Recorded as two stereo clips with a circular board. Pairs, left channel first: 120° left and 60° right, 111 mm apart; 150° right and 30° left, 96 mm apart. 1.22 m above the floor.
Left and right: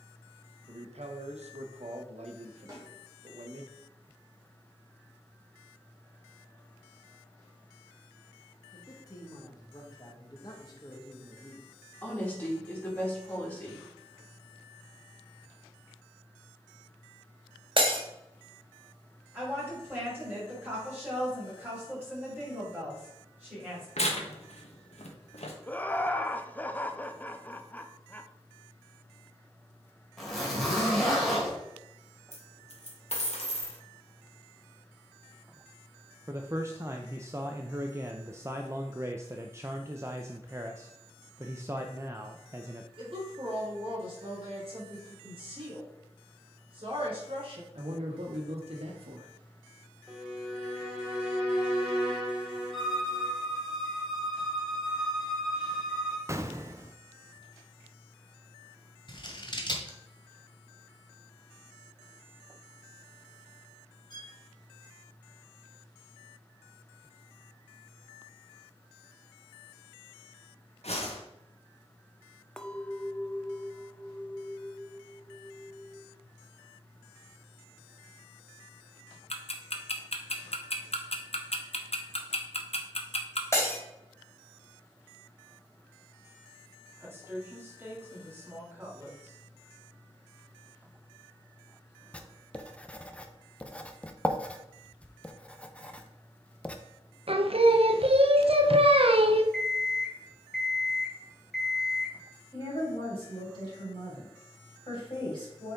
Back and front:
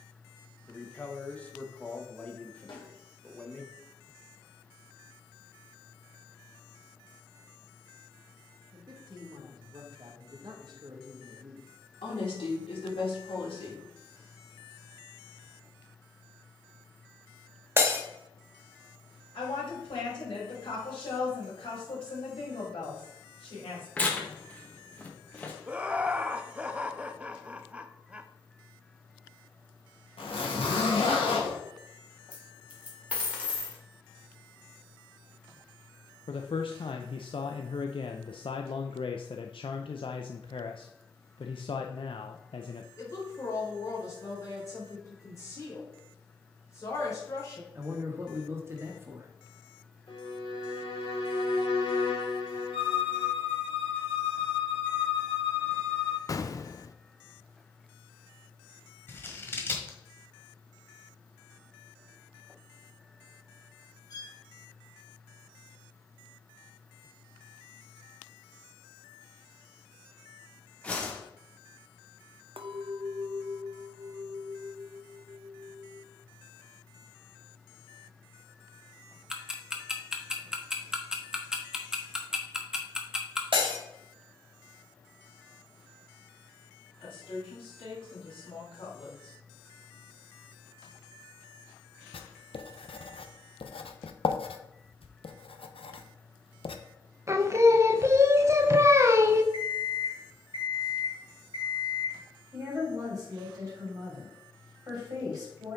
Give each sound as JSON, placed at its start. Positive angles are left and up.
{"t": 0.7, "sound": "a man speaking", "azimuth_deg": -75, "distance_m": 1.3}
{"t": 2.7, "sound": "a snare drum", "azimuth_deg": -120, "distance_m": 3.0}
{"t": 8.7, "sound": "a man speaking", "azimuth_deg": 70, "distance_m": 2.0}
{"t": 12.0, "sound": "a woman speaking", "azimuth_deg": -160, "distance_m": 3.0}
{"t": 17.8, "sound": "breaking glass", "azimuth_deg": -30, "distance_m": 1.5}
{"t": 19.3, "sound": "a woman speaking", "azimuth_deg": -135, "distance_m": 4.0}
{"t": 24.0, "sound": "tearing paper", "azimuth_deg": 135, "distance_m": 1.3}
{"t": 25.7, "sound": "laughter", "azimuth_deg": 80, "distance_m": 0.6}
{"t": 30.2, "sound": "a zipper", "azimuth_deg": -150, "distance_m": 2.5}
{"t": 32.3, "sound": "a dropped coin", "azimuth_deg": 105, "distance_m": 2.0}
{"t": 36.3, "sound": "a man speaking", "azimuth_deg": -125, "distance_m": 0.5}
{"t": 43.0, "sound": "a woman speaking", "azimuth_deg": -95, "distance_m": 4.5}
{"t": 47.8, "sound": "a man speaking", "azimuth_deg": -35, "distance_m": 1.3}
{"t": 50.1, "sound": "a violin", "azimuth_deg": -145, "distance_m": 3.5}
{"t": 52.7, "sound": "a violin", "azimuth_deg": -150, "distance_m": 1.7}
{"t": 56.3, "sound": "an explosion", "azimuth_deg": -115, "distance_m": 0.5}
{"t": 59.1, "sound": "scissors", "azimuth_deg": 150, "distance_m": 1.5}
{"t": 64.1, "sound": "a violin", "azimuth_deg": 170, "distance_m": 1.4}
{"t": 70.8, "sound": "a whoosh", "azimuth_deg": 135, "distance_m": 1.5}
{"t": 72.6, "sound": "a clink", "azimuth_deg": 40, "distance_m": 0.7}
{"t": 79.3, "sound": "ticking", "azimuth_deg": 115, "distance_m": 1.0}
{"t": 83.5, "sound": "breaking glass", "azimuth_deg": 55, "distance_m": 3.0}
{"t": 87.0, "sound": "a woman speaking", "azimuth_deg": -130, "distance_m": 3.0}
{"t": 92.1, "sound": "writing", "azimuth_deg": -160, "distance_m": 0.7}
{"t": 97.3, "sound": "singing", "azimuth_deg": -30, "distance_m": 0.7}
{"t": 99.5, "sound": "an alarm clock", "azimuth_deg": -145, "distance_m": 3.5}
{"t": 102.5, "sound": "a woman speaking", "azimuth_deg": 80, "distance_m": 3.5}